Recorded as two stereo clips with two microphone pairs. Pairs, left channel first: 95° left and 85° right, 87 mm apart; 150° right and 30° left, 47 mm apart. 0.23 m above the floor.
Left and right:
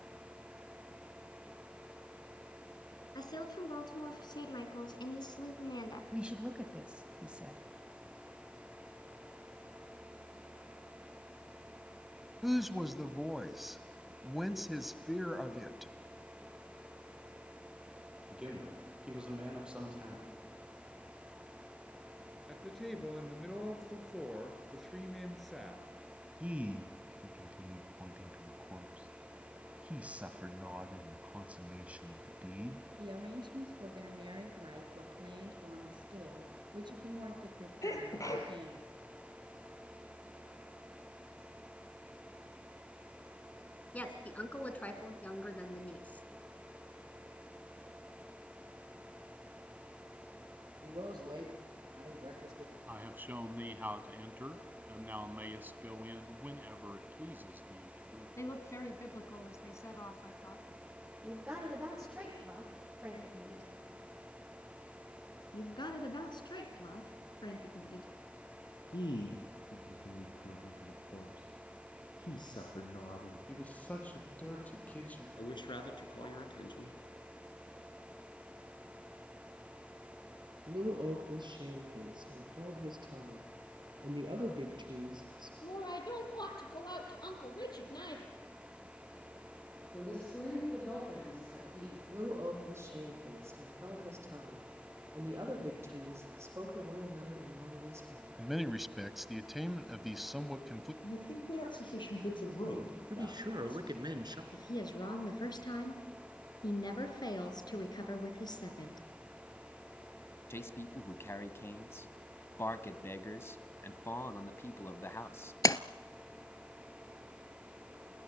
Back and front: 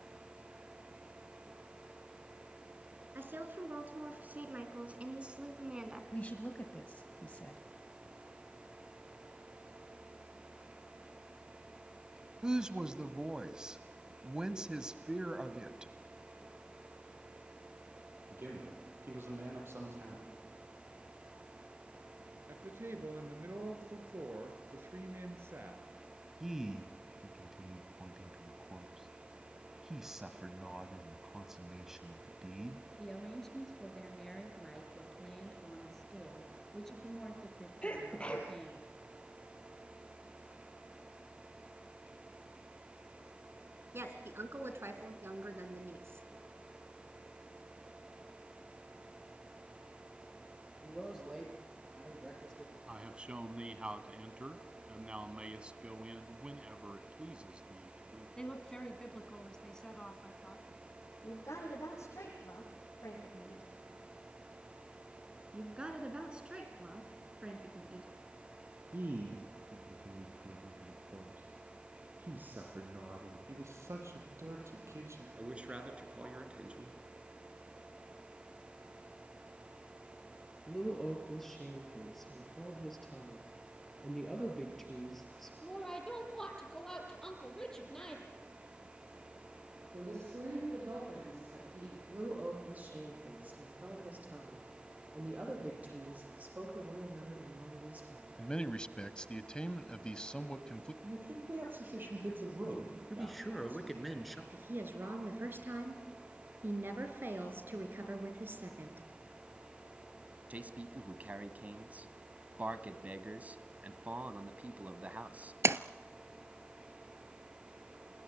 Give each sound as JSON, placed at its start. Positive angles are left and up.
{"t": 3.1, "sound": "a woman speaking", "azimuth_deg": 65, "distance_m": 3.5}
{"t": 6.1, "sound": "a woman speaking", "azimuth_deg": -150, "distance_m": 1.2}
{"t": 12.4, "sound": "a woman speaking", "azimuth_deg": 0, "distance_m": 1.0}
{"t": 18.3, "sound": "a man speaking", "azimuth_deg": -5, "distance_m": 7.5}
{"t": 22.5, "sound": "a man speaking", "azimuth_deg": 5, "distance_m": 4.0}
{"t": 26.4, "sound": "a man speaking", "azimuth_deg": -40, "distance_m": 1.4}
{"t": 33.0, "sound": "a woman speaking", "azimuth_deg": -70, "distance_m": 4.0}
{"t": 37.8, "sound": "a sneeze", "azimuth_deg": 145, "distance_m": 5.0}
{"t": 43.9, "sound": "a woman speaking", "azimuth_deg": 25, "distance_m": 2.5}
{"t": 50.8, "sound": "a man speaking", "azimuth_deg": -45, "distance_m": 6.0}
{"t": 52.9, "sound": "a man speaking", "azimuth_deg": -30, "distance_m": 1.4}
{"t": 58.4, "sound": "a woman speaking", "azimuth_deg": 140, "distance_m": 1.9}
{"t": 61.2, "sound": "a woman speaking", "azimuth_deg": -165, "distance_m": 7.5}
{"t": 65.5, "sound": "a woman speaking", "azimuth_deg": 95, "distance_m": 2.5}
{"t": 68.9, "sound": "a man speaking", "azimuth_deg": 75, "distance_m": 3.0}
{"t": 73.5, "sound": "a man speaking", "azimuth_deg": 20, "distance_m": 6.0}
{"t": 75.4, "sound": "a man speaking", "azimuth_deg": 95, "distance_m": 3.5}
{"t": 80.7, "sound": "a woman speaking", "azimuth_deg": -65, "distance_m": 4.5}
{"t": 85.6, "sound": "a woman speaking", "azimuth_deg": 130, "distance_m": 5.5}
{"t": 89.9, "sound": "a woman speaking", "azimuth_deg": 15, "distance_m": 9.0}
{"t": 92.1, "sound": "a woman speaking", "azimuth_deg": -30, "distance_m": 8.0}
{"t": 98.4, "sound": "a man speaking", "azimuth_deg": -170, "distance_m": 1.0}
{"t": 101.0, "sound": "a man speaking", "azimuth_deg": 75, "distance_m": 7.5}
{"t": 103.1, "sound": "a man speaking", "azimuth_deg": -60, "distance_m": 3.5}
{"t": 104.5, "sound": "a woman speaking", "azimuth_deg": 65, "distance_m": 4.0}
{"t": 110.5, "sound": "a man speaking", "azimuth_deg": 55, "distance_m": 1.3}
{"t": 115.6, "sound": "a splash", "azimuth_deg": 45, "distance_m": 0.7}